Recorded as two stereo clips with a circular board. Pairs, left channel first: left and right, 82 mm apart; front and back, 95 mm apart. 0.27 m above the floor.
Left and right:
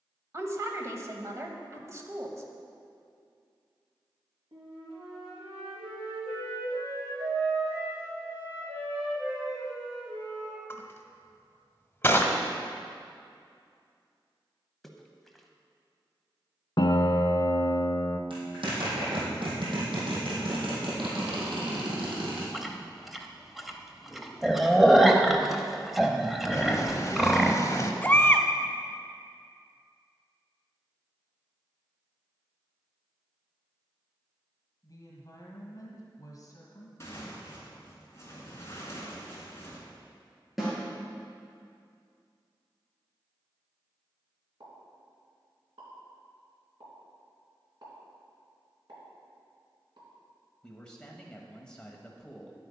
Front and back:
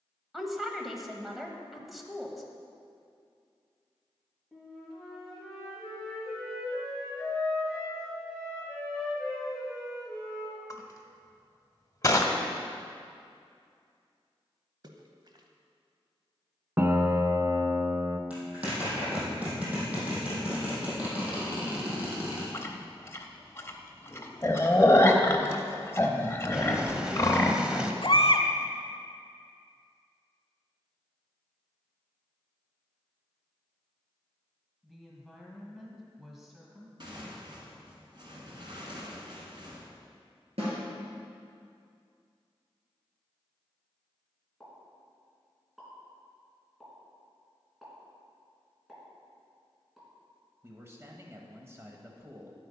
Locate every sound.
0.3 s a woman speaking: 95° right, 1.1 m
4.5 s a flute: 90° right, 3.5 m
10.7 s crushing: 40° left, 0.9 m
14.8 s a splash: 175° left, 0.8 m
16.8 s a piano: 115° left, 0.5 m
18.3 s a zipper: 105° right, 3 m
22.5 s chewing: 5° right, 0.7 m
26.5 s boiling: 105° left, 0.8 m
28.0 s a baby crying: 20° left, 0.7 m
34.8 s a woman speaking: 95° left, 2.0 m
37.0 s tearing paper: 145° left, 2.0 m
40.6 s a snare drum: 175° right, 3.5 m
44.6 s a pop: 90° right, 3.5 m
50.6 s a man speaking: 160° left, 1.0 m